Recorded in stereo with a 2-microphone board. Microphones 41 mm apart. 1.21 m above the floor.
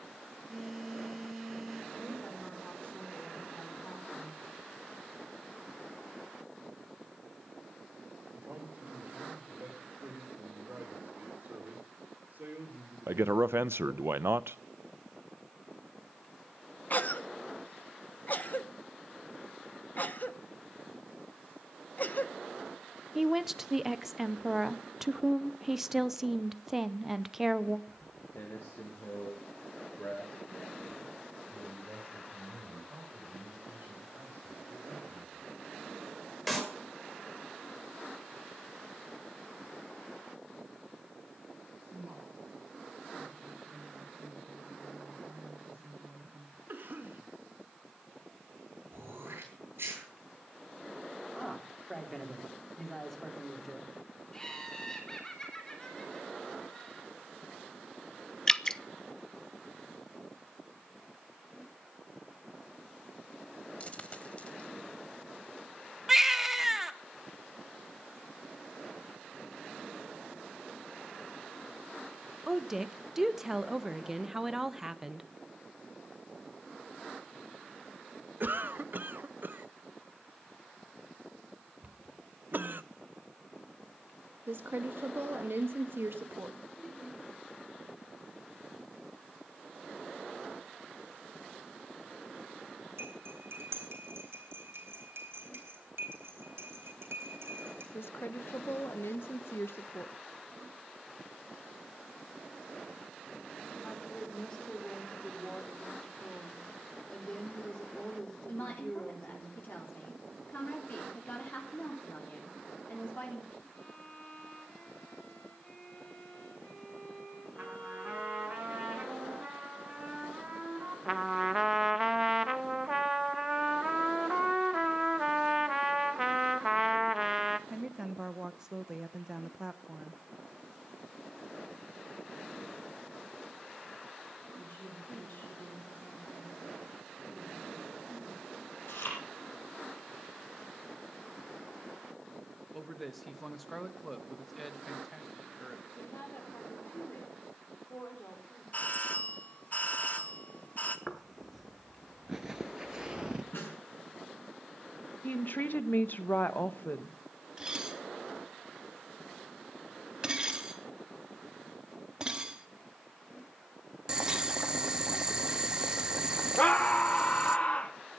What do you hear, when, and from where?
0.5 s a phone buzzing: 5° right (ahead or behind), 1.9 m
1.9 s a woman speaking: 30° left (ahead or behind), 5 m
8.3 s a man speaking: 60° right (ahead or behind), 3 m
13.1 s a man speaking: 80° right, 0.5 m
16.9 s a cough: 45° left (ahead or behind), 0.8 m
23.1 s a woman speaking: 5° right (ahead or behind), 0.7 m
27.9 s footsteps: 70° left (ahead or behind), 4.5 m; by 31.1 s 25° left (ahead or behind), 5.5 m
31.5 s a man speaking: 45° right (ahead or behind), 6 m
36.5 s a clap: 5° left (ahead or behind), 4.5 m
41.8 s a woman speaking: 40° right (ahead or behind), 9.5 m
46.7 s a cough: 60° right (ahead or behind), 2.5 m
48.9 s throat clearing: 70° right (ahead or behind), 9.5 m
51.4 s a man speaking: 5° left (ahead or behind), 3 m
54.3 s laughter: 15° left (ahead or behind), 4.5 m
58.5 s dripping: 20° left (ahead or behind), 0.6 m
63.8 s a dropped coin: 35° left (ahead or behind), 1.1 m
66.1 s a baby crying: 10° right (ahead or behind), 1.2 m
72.5 s a woman speaking: 10° right (ahead or behind), 1.0 m
78.4 s a cough: 55° right (ahead or behind), 0.7 m
81.8 s a cupboard door: 50° right (ahead or behind), 2.0 m
84.5 s a woman speaking: 65° right (ahead or behind), 1.8 m
86.8 s laughter: 5° left (ahead or behind), 4 m
93.0 s cutlery clinking: 85° right, 4 m
97.9 s a woman speaking: 80° left, 0.8 m
103.8 s a woman speaking: 20° left (ahead or behind), 3 m
108.5 s a woman speaking: 50° left (ahead or behind), 3.5 m
113.7 s a violin: 50° left (ahead or behind), 6 m
117.5 s a trumpet: 30° right (ahead or behind), 9 m
121.0 s a trumpet: 10° right (ahead or behind), 0.7 m
127.7 s a woman speaking: 15° right (ahead or behind), 0.7 m
134.6 s a woman speaking: 55° left (ahead or behind), 7 m
138.9 s chewing: 60° left (ahead or behind), 5.5 m
142.7 s a man speaking: 5° left (ahead or behind), 1.3 m
145.9 s a woman speaking: 65° left (ahead or behind), 4.5 m
148.7 s a doorbell: 40° left (ahead or behind), 1.1 m
151.1 s footsteps: 5° left (ahead or behind), 1.2 m; by 153.4 s 20° right (ahead or behind), 1.8 m
153.5 s a snare drum: 65° left (ahead or behind), 6.5 m
155.2 s a woman speaking: 50° left (ahead or behind), 0.8 m
157.6 s dishes clattering: 20° right (ahead or behind), 1.6 m
164.1 s boiling: 25° right (ahead or behind), 0.6 m
166.6 s a scream: 30° left (ahead or behind), 0.6 m